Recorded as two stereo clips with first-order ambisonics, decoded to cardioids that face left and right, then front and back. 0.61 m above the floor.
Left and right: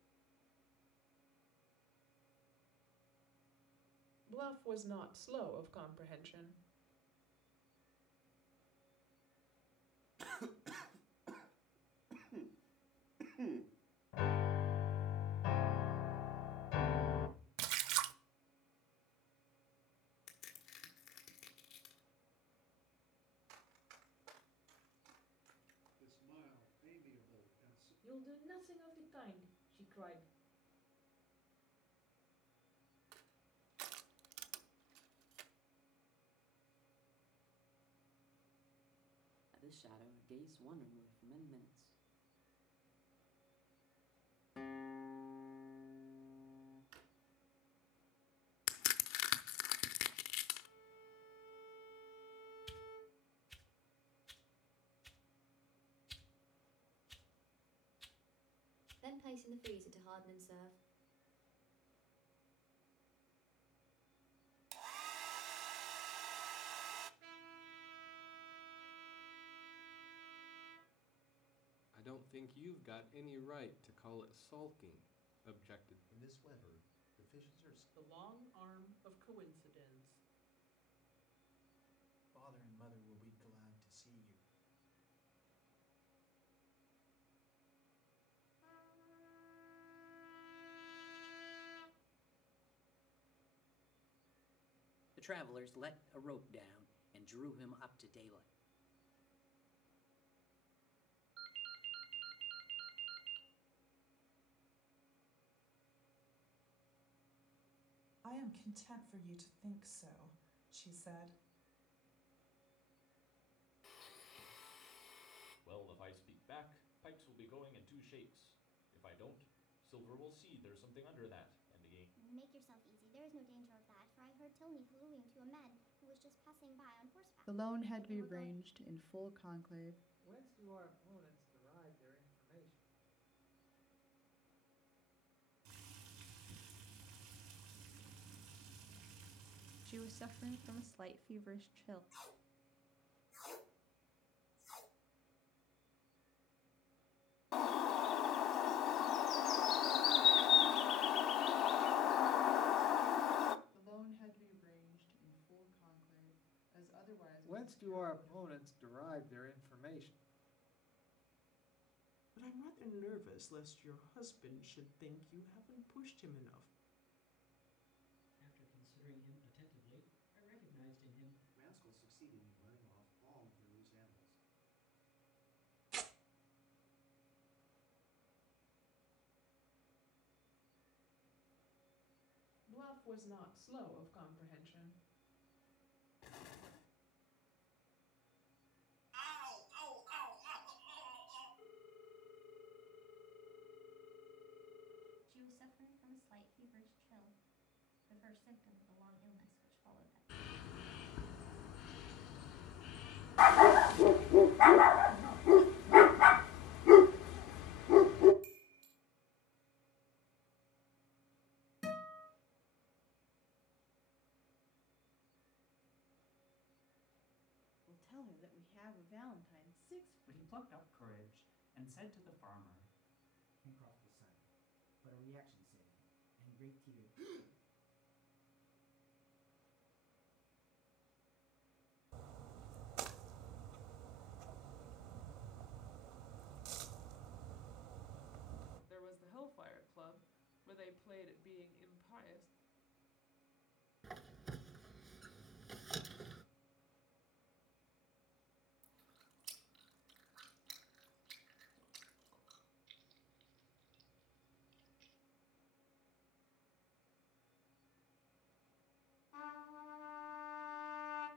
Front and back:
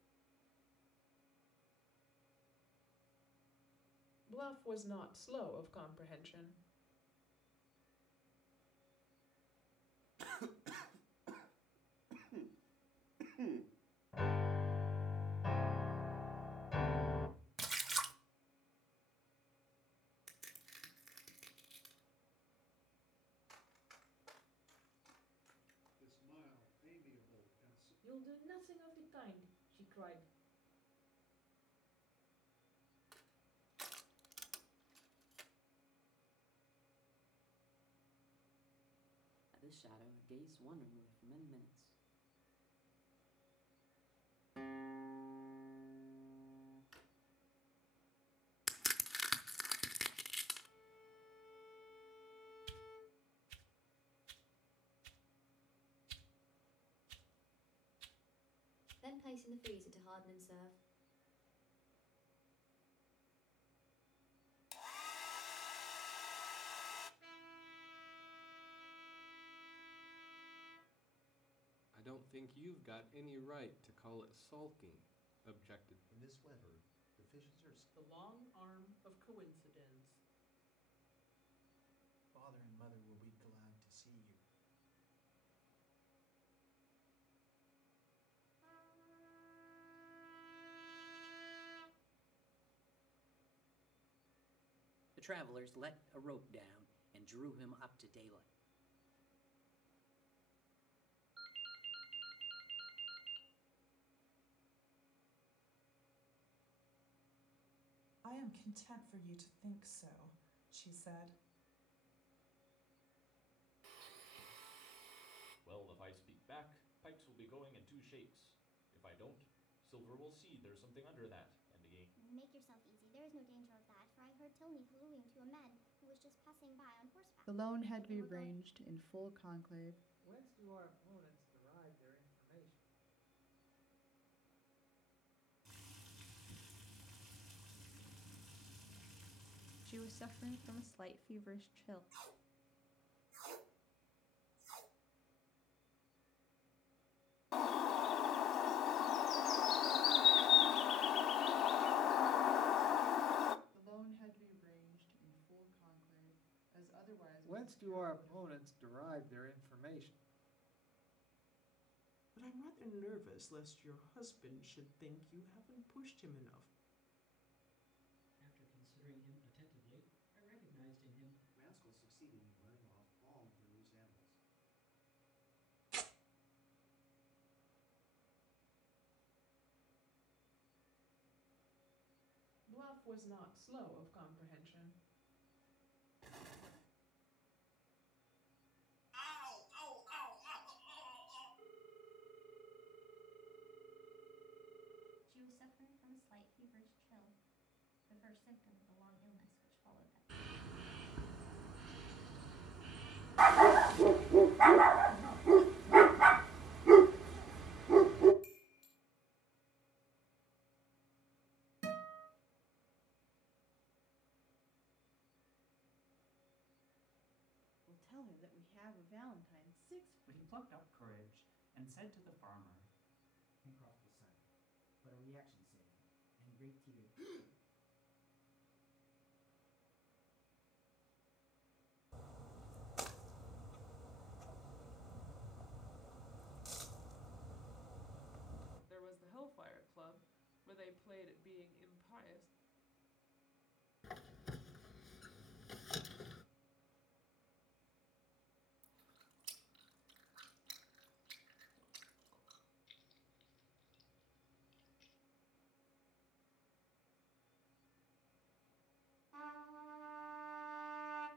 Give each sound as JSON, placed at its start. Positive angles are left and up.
{"t": 4.3, "sound": "a woman speaking", "azimuth_deg": -85, "distance_m": 1.6}
{"t": 10.2, "sound": "a cough", "azimuth_deg": -160, "distance_m": 0.9}
{"t": 14.1, "sound": "a piano", "azimuth_deg": 85, "distance_m": 1.3}
{"t": 17.6, "sound": "a splash", "azimuth_deg": -105, "distance_m": 0.6}
{"t": 20.3, "sound": "a crack", "azimuth_deg": 115, "distance_m": 1.5}
{"t": 23.5, "sound": "running footsteps", "azimuth_deg": -105, "distance_m": 5.0}
{"t": 26.0, "sound": "a man speaking", "azimuth_deg": -80, "distance_m": 5.5}
{"t": 28.0, "sound": "a woman speaking", "azimuth_deg": -170, "distance_m": 1.9}
{"t": 33.1, "sound": "crushing", "azimuth_deg": -105, "distance_m": 0.6}
{"t": 39.5, "sound": "a man speaking", "azimuth_deg": -125, "distance_m": 1.3}
{"t": 44.6, "sound": "a guitar", "azimuth_deg": 115, "distance_m": 0.8}
{"t": 46.9, "sound": "a drawer", "azimuth_deg": -105, "distance_m": 1.6}
{"t": 48.7, "sound": "a crack", "azimuth_deg": 90, "distance_m": 0.5}
{"t": 50.6, "sound": "a violin", "azimuth_deg": 85, "distance_m": 1.6}
{"t": 52.7, "sound": "a whoosh", "azimuth_deg": 180, "distance_m": 0.6}
{"t": 59.0, "sound": "a woman speaking", "azimuth_deg": -100, "distance_m": 2.0}
{"t": 64.7, "sound": "a hair dryer", "azimuth_deg": -65, "distance_m": 0.6}
{"t": 67.2, "sound": "a trumpet", "azimuth_deg": -105, "distance_m": 5.5}
{"t": 71.9, "sound": "a man speaking", "azimuth_deg": 100, "distance_m": 0.8}
{"t": 76.1, "sound": "a man speaking", "azimuth_deg": 100, "distance_m": 1.4}
{"t": 78.0, "sound": "a woman speaking", "azimuth_deg": -100, "distance_m": 2.5}
{"t": 82.3, "sound": "a man speaking", "azimuth_deg": 170, "distance_m": 1.8}
{"t": 88.6, "sound": "a trumpet", "azimuth_deg": 125, "distance_m": 1.9}
{"t": 95.2, "sound": "a man speaking", "azimuth_deg": 140, "distance_m": 0.8}
{"t": 101.4, "sound": "a ringtone", "azimuth_deg": -125, "distance_m": 1.6}
{"t": 108.2, "sound": "a woman speaking", "azimuth_deg": -160, "distance_m": 2.5}
{"t": 113.8, "sound": "a blender", "azimuth_deg": 155, "distance_m": 1.3}
{"t": 115.7, "sound": "a man speaking", "azimuth_deg": 95, "distance_m": 1.2}
{"t": 122.2, "sound": "a woman speaking", "azimuth_deg": -145, "distance_m": 1.2}
{"t": 127.5, "sound": "a woman speaking", "azimuth_deg": 180, "distance_m": 0.6}
{"t": 130.2, "sound": "a man speaking", "azimuth_deg": -165, "distance_m": 1.8}
{"t": 135.7, "sound": "boiling", "azimuth_deg": -105, "distance_m": 6.5}
{"t": 139.8, "sound": "a woman speaking", "azimuth_deg": -85, "distance_m": 0.6}
{"t": 142.1, "sound": "tape being pulled", "azimuth_deg": 165, "distance_m": 1.5}
{"t": 147.5, "sound": "a bird", "azimuth_deg": 50, "distance_m": 0.7}
{"t": 153.7, "sound": "a woman speaking", "azimuth_deg": 135, "distance_m": 3.5}
{"t": 157.4, "sound": "a man speaking", "azimuth_deg": 140, "distance_m": 1.1}
{"t": 162.4, "sound": "a woman speaking", "azimuth_deg": 80, "distance_m": 1.5}
{"t": 168.4, "sound": "a man speaking", "azimuth_deg": 95, "distance_m": 5.0}
{"t": 171.6, "sound": "a man speaking", "azimuth_deg": -105, "distance_m": 6.0}
{"t": 175.9, "sound": "tearing paper", "azimuth_deg": -145, "distance_m": 0.8}
{"t": 182.7, "sound": "a woman speaking", "azimuth_deg": 130, "distance_m": 3.0}
{"t": 186.2, "sound": "an explosion", "azimuth_deg": 115, "distance_m": 1.2}
{"t": 189.1, "sound": "a shout", "azimuth_deg": -100, "distance_m": 5.5}
{"t": 191.6, "sound": "a ringtone", "azimuth_deg": 140, "distance_m": 1.8}
{"t": 195.3, "sound": "a woman speaking", "azimuth_deg": -125, "distance_m": 4.5}
{"t": 200.3, "sound": "a bird", "azimuth_deg": 120, "distance_m": 1.4}
{"t": 203.4, "sound": "a dog barking", "azimuth_deg": 115, "distance_m": 0.6}
{"t": 208.4, "sound": "a chime", "azimuth_deg": -75, "distance_m": 3.0}
{"t": 211.8, "sound": "a guitar", "azimuth_deg": 175, "distance_m": 3.0}
{"t": 217.9, "sound": "a woman speaking", "azimuth_deg": 140, "distance_m": 1.0}
{"t": 220.3, "sound": "a man speaking", "azimuth_deg": 155, "distance_m": 3.5}
{"t": 223.6, "sound": "a man speaking", "azimuth_deg": -85, "distance_m": 5.0}
{"t": 227.2, "sound": "a gasp", "azimuth_deg": -100, "distance_m": 5.5}
{"t": 232.1, "sound": "a splash", "azimuth_deg": -100, "distance_m": 1.0}
{"t": 238.9, "sound": "a woman speaking", "azimuth_deg": 70, "distance_m": 1.3}
{"t": 244.0, "sound": "a squeak", "azimuth_deg": -40, "distance_m": 0.5}
{"t": 248.8, "sound": "chewing", "azimuth_deg": -145, "distance_m": 3.0}
{"t": 252.9, "sound": "keys jangling", "azimuth_deg": -60, "distance_m": 1.7}
{"t": 259.3, "sound": "a trumpet", "azimuth_deg": 110, "distance_m": 2.5}